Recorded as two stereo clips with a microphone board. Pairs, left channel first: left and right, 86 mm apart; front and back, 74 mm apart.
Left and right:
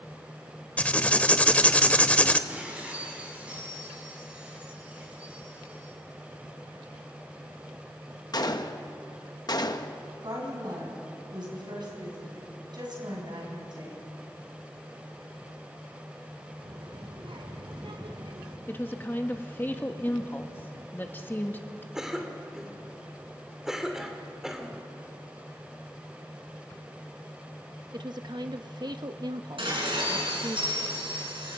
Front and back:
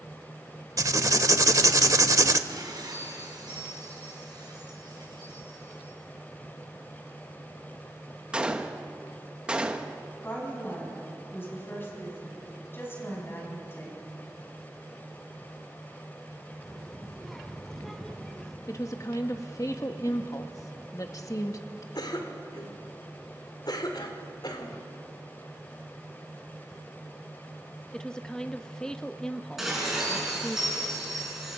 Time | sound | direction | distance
0.8 | writing | 160° left | 0.9 m
2.5 | dishes clattering | 165° right | 5.5 m
8.3 | a gunshot | 105° left | 1.0 m
10.2 | a woman speaking | 60° right | 6.5 m
16.6 | a child speaking | 85° right | 2 m
18.7 | a woman speaking | 25° left | 1.2 m
21.9 | a cough | 5° right | 2.5 m
27.9 | a woman speaking | 80° right | 1.0 m
29.6 | dishes clattering | 95° right | 6 m